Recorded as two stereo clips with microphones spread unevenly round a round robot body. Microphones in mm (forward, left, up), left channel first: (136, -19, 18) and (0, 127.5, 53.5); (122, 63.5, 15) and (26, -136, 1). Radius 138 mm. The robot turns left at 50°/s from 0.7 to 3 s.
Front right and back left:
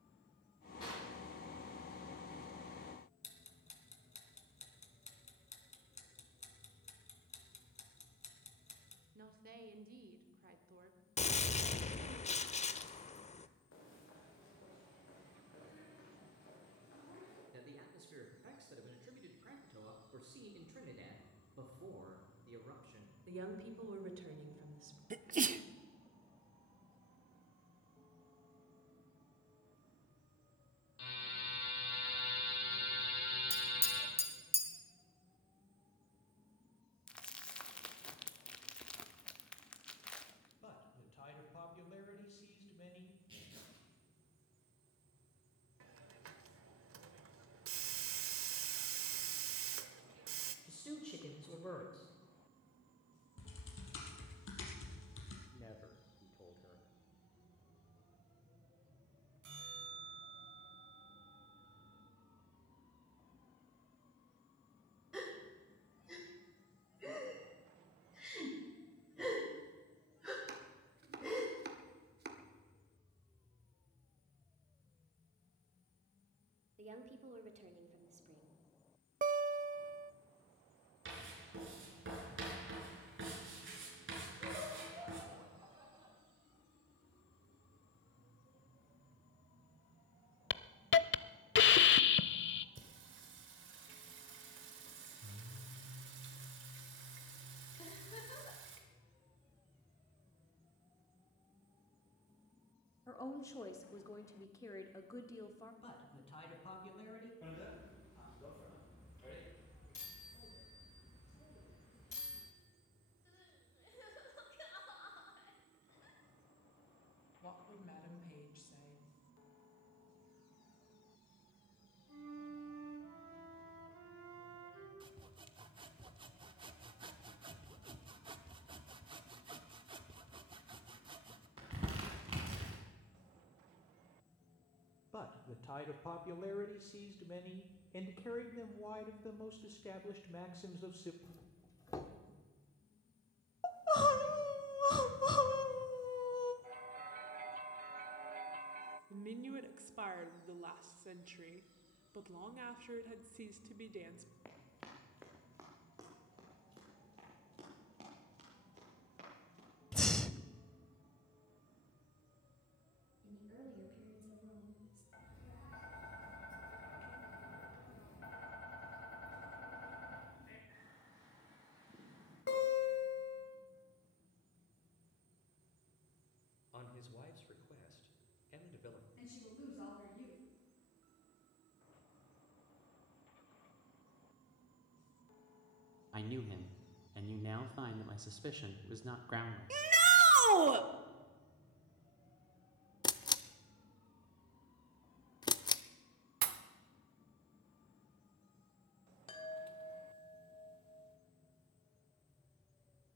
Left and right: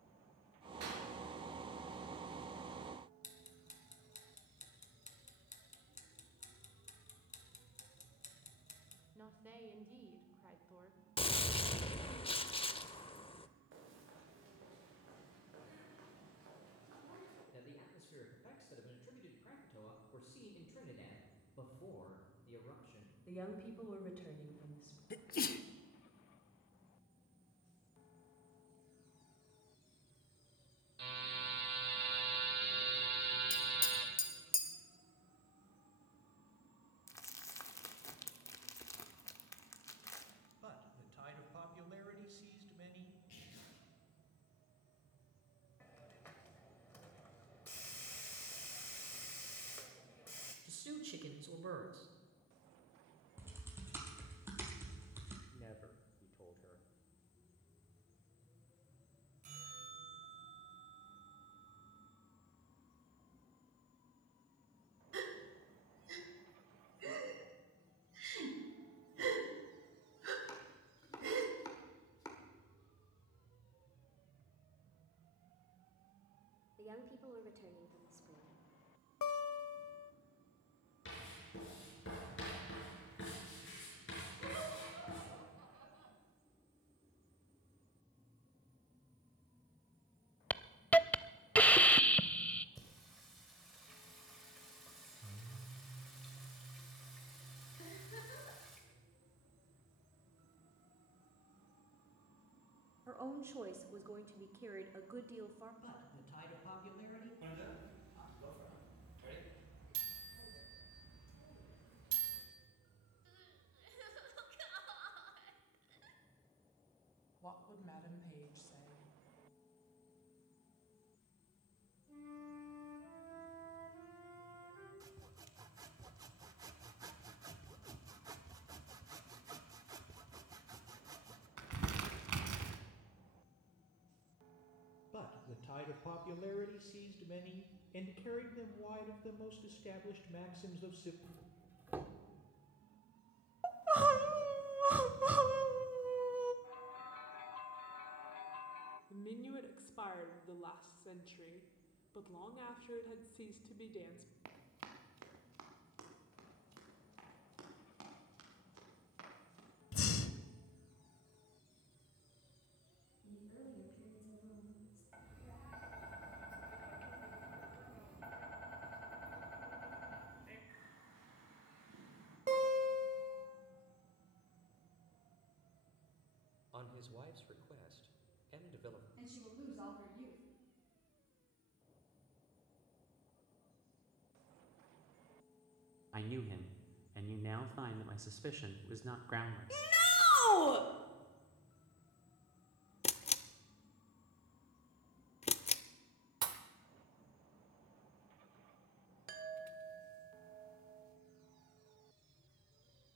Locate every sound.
0.8 s a clap: 120° right, 6 m; by 1.0 s 130° right, 6 m
3.2 s ticking: 5° left, 2.5 m
9.2 s a woman speaking: 165° left, 1.5 m
11.2 s a gunshot: straight ahead, 0.9 m
13.7 s footsteps: 85° right, 6 m; by 17.4 s 105° right, 9 m
17.5 s a man speaking: 125° left, 1.9 m
23.3 s a woman speaking: 150° left, 2 m
25.1 s a sneeze: 95° left, 0.9 m
31.0 s a buzzer: 80° right, 8 m
33.5 s tapping: 15° left, 3 m
37.1 s crumpling: straight ahead, 1.2 m
40.6 s a man speaking: 95° right, 2.5 m
43.3 s tearing paper: 70° left, 8.5 m
45.8 s a hiss: 145° left, 1.0 m
50.6 s a man speaking: 125° right, 1.5 m
53.4 s typing on a keyboard: 35° right, 4 m
55.5 s a man speaking: 10° right, 1.4 m
59.4 s a bell: straight behind, 2.5 m
65.1 s a gasp: 135° right, 2 m
70.5 s chopping: 135° left, 1.6 m
76.8 s a woman speaking: straight behind, 1.5 m
79.2 s a guitar: 80° left, 0.6 m
81.0 s writing: 115° left, 6 m
84.4 s laughter: 150° right, 3.5 m
90.5 s a hiss: 20° right, 0.7 m
92.8 s singing: 155° left, 2.0 m
97.8 s a giggle: 10° left, 4.5 m
103.1 s a woman speaking: 60° right, 1.3 m
105.8 s a man speaking: 10° left, 5 m
107.4 s a bicycle bell: 125° right, 8.5 m
113.2 s crying: 120° right, 1.9 m
117.4 s a woman speaking: 10° right, 4 m
122.1 s a flute: 165° left, 2.5 m
125.0 s sawing: 165° right, 0.9 m
131.6 s crumpling: 155° right, 1.3 m
135.1 s a man speaking: 15° left, 1.3 m
141.2 s a doorbell: 50° right, 1.4 m
143.6 s crying: 45° right, 1.1 m
146.6 s a bell: 85° left, 0.7 m
149.1 s a woman speaking: 120° left, 1.0 m
154.4 s running footsteps: 135° right, 1.7 m; by 159.7 s 160° right, 7 m
159.9 s breathing: 40° left, 0.8 m
163.2 s a woman speaking: 100° left, 6.5 m
165.1 s tapping: 30° right, 5 m
170.7 s a bird: 145° right, 6 m
172.5 s a guitar: 60° right, 3 m
176.7 s a man speaking: 60° right, 2 m
179.2 s a woman speaking: 45° right, 4 m
186.1 s a man speaking: 160° right, 0.9 m
189.7 s a shout: 115° left, 1.1 m
193.0 s a camera shutter: 5° left, 0.6 m
196.4 s a pop: straight behind, 0.7 m
199.3 s a chime: 90° right, 1.2 m